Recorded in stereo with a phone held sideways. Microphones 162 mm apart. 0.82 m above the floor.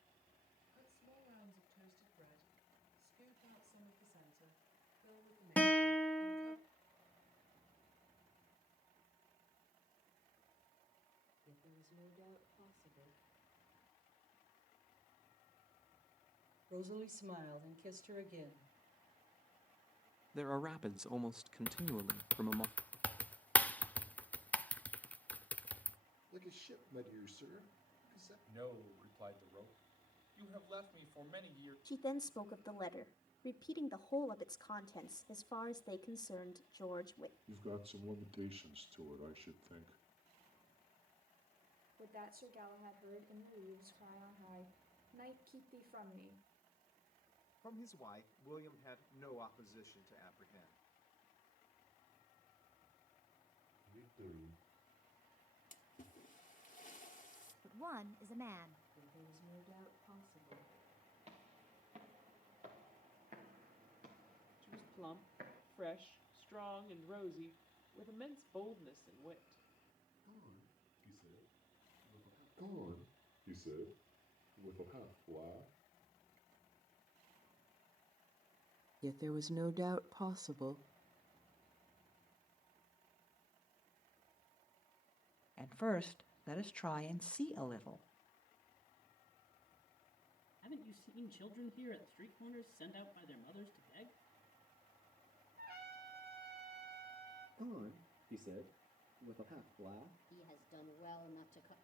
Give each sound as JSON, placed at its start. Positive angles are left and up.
{"t": 0.7, "sound": "a woman speaking", "side_deg": -85, "distance_m": 9.0}
{"t": 5.6, "sound": "a guitar", "side_deg": 10, "distance_m": 1.3}
{"t": 11.4, "sound": "a woman speaking", "side_deg": -50, "distance_m": 4.0}
{"t": 16.7, "sound": "a woman speaking", "side_deg": -55, "distance_m": 3.0}
{"t": 20.3, "sound": "a man speaking", "side_deg": -5, "distance_m": 0.6}
{"t": 21.7, "sound": "typing on a keyboard", "side_deg": 10, "distance_m": 0.6}
{"t": 26.3, "sound": "a man speaking", "side_deg": -75, "distance_m": 1.9}
{"t": 28.5, "sound": "a man speaking", "side_deg": -25, "distance_m": 2.5}
{"t": 31.9, "sound": "a woman speaking", "side_deg": 25, "distance_m": 1.2}
{"t": 37.5, "sound": "a man speaking", "side_deg": -35, "distance_m": 1.6}
{"t": 42.0, "sound": "a woman speaking", "side_deg": -65, "distance_m": 2.0}
{"t": 47.6, "sound": "a man speaking", "side_deg": 20, "distance_m": 1.1}
{"t": 53.9, "sound": "a man speaking", "side_deg": -60, "distance_m": 4.5}
{"t": 55.7, "sound": "a splash", "side_deg": 55, "distance_m": 1.4}
{"t": 57.6, "sound": "a woman speaking", "side_deg": -15, "distance_m": 0.6}
{"t": 59.0, "sound": "a woman speaking", "side_deg": -30, "distance_m": 6.5}
{"t": 60.5, "sound": "footsteps", "side_deg": -40, "distance_m": 5.0}
{"t": 64.6, "sound": "a woman speaking", "side_deg": -5, "distance_m": 1.3}
{"t": 70.2, "sound": "a man speaking", "side_deg": -60, "distance_m": 7.0}
{"t": 72.6, "sound": "a man speaking", "side_deg": -70, "distance_m": 2.5}
{"t": 79.0, "sound": "a woman speaking", "side_deg": -25, "distance_m": 0.7}
{"t": 85.6, "sound": "a woman speaking", "side_deg": 5, "distance_m": 1.0}
{"t": 90.6, "sound": "a man speaking", "side_deg": 65, "distance_m": 2.0}
{"t": 95.6, "sound": "a trumpet", "side_deg": -75, "distance_m": 8.0}
{"t": 97.6, "sound": "a man speaking", "side_deg": -55, "distance_m": 1.6}
{"t": 100.3, "sound": "a woman speaking", "side_deg": 45, "distance_m": 1.2}